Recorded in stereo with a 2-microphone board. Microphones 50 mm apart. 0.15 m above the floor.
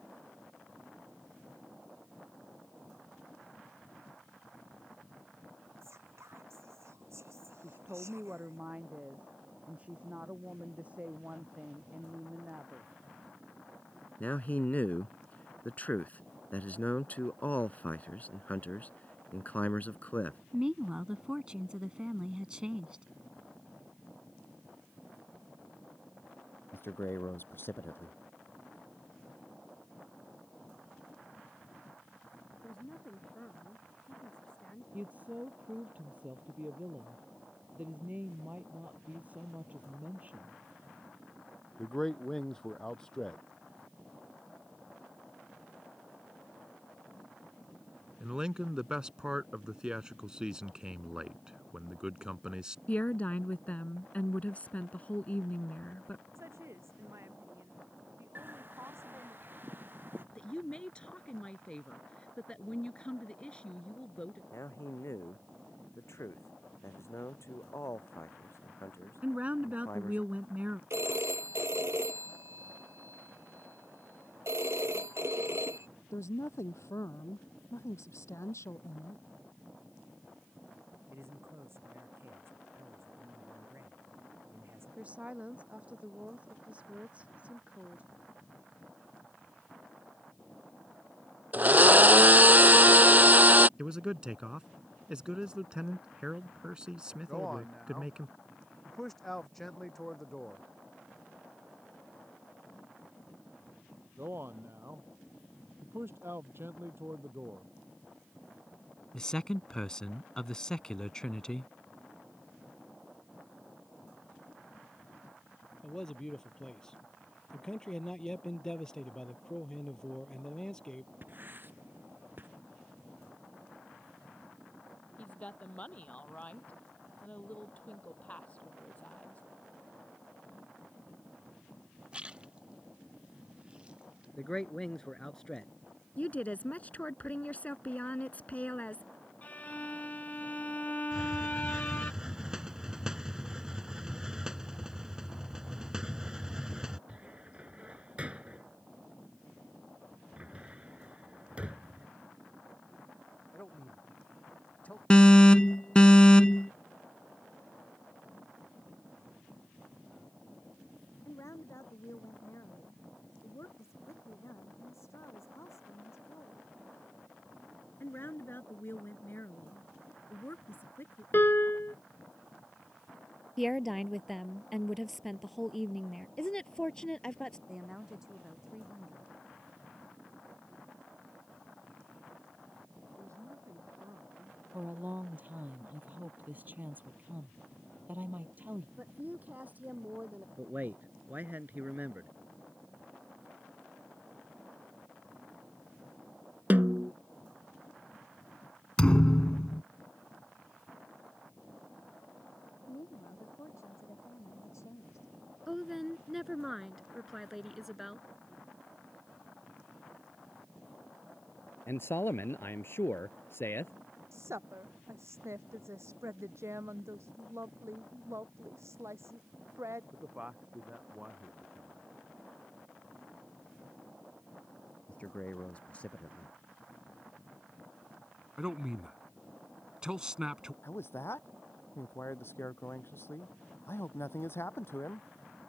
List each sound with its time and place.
5.8 s whispering: 65° right (ahead or behind)
7.6 s a woman speaking: 30° right (ahead or behind)
14.2 s a man speaking: 35° left (ahead or behind)
20.5 s a woman speaking: 20° right (ahead or behind)
26.7 s a man speaking: 50° left (ahead or behind)
32.6 s a woman speaking: 20° left (ahead or behind)
34.9 s a woman speaking: 35° right (ahead or behind)
41.8 s a man speaking: 15° left (ahead or behind)
48.2 s a man speaking: 15° right (ahead or behind)
52.9 s a woman speaking: 30° left (ahead or behind)
56.4 s a woman speaking: 65° right (ahead or behind)
58.4 s a bird: 45° right (ahead or behind)
60.4 s a woman speaking: 20° left (ahead or behind)
64.5 s a man speaking: 65° left (ahead or behind)
69.2 s a woman speaking: 30° right (ahead or behind)
70.9 s a phone ringing: 70° right (ahead or behind)
76.1 s a woman speaking: 75° left (ahead or behind)
81.1 s a man speaking: 55° right (ahead or behind)
85.0 s a woman speaking: 25° right (ahead or behind)
91.5 s a blender: 40° right (ahead or behind)
93.8 s a man speaking: 15° right (ahead or behind)
97.3 s a man speaking: 5° left (ahead or behind)
104.2 s a man speaking: 55° right (ahead or behind)
109.1 s a man speaking: 15° left (ahead or behind)
115.8 s a man speaking: 15° left (ahead or behind)
121.2 s writing: 45° right (ahead or behind)
125.2 s a woman speaking: 30° left (ahead or behind)
132.1 s a splash: 20° right (ahead or behind)
134.4 s a man speaking: 15° left (ahead or behind)
136.2 s a woman speaking: 30° left (ahead or behind)
139.4 s a violin: 35° left (ahead or behind)
141.1 s a hiss: 15° right (ahead or behind)
147.1 s a cupboard door: 25° right (ahead or behind)
153.5 s a man speaking: 30° left (ahead or behind)
155.1 s an alarm: 20° left (ahead or behind)
161.2 s a woman speaking: 70° left (ahead or behind)
168.0 s a woman speaking: 50° left (ahead or behind)
171.3 s a piano: 50° left (ahead or behind)
173.6 s a woman speaking: centre (ahead or behind)
176.4 s a woman speaking: 15° left (ahead or behind)
177.7 s a woman speaking: 10° right (ahead or behind)
183.2 s a woman speaking: 85° right
184.7 s a woman speaking: 35° right (ahead or behind)
189.0 s a woman speaking: 35° right (ahead or behind)
190.6 s a man speaking: 40° right (ahead or behind)
196.7 s a snare drum: 40° right (ahead or behind)
199.0 s a thud: 20° left (ahead or behind)
202.9 s a woman speaking: 75° left (ahead or behind)
205.7 s a woman speaking: 5° right (ahead or behind)
211.9 s a man speaking: 55° left (ahead or behind)
214.3 s a woman speaking: 65° right (ahead or behind)
220.1 s a man speaking: 25° right (ahead or behind)
225.1 s a man speaking: 25° left (ahead or behind)
228.6 s a man speaking: 15° right (ahead or behind)
230.8 s a man speaking: 55° left (ahead or behind)